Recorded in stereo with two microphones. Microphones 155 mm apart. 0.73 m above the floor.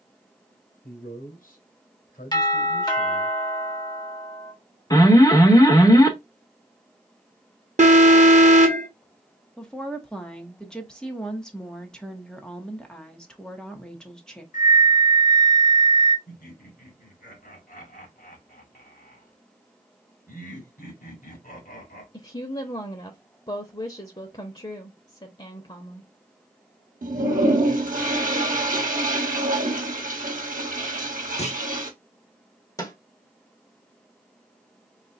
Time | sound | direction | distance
0.8 | a man speaking | 75° left (ahead or behind) | 2.5 m
2.3 | a doorbell | 30° left (ahead or behind) | 1.8 m
4.9 | an alarm | 25° left (ahead or behind) | 1.0 m
7.8 | an alarm | 50° right (ahead or behind) | 0.9 m
9.6 | a woman speaking | 5° left (ahead or behind) | 1.0 m
14.5 | a flute | 60° left (ahead or behind) | 0.6 m
16.3 | laughter | 70° left (ahead or behind) | 2.5 m
22.1 | a woman speaking | 35° left (ahead or behind) | 0.7 m
27.0 | a toilet flushing | 60° right (ahead or behind) | 1.0 m
31.4 | a clunk | 45° left (ahead or behind) | 0.5 m
32.8 | a snare drum | 25° left (ahead or behind) | 1.4 m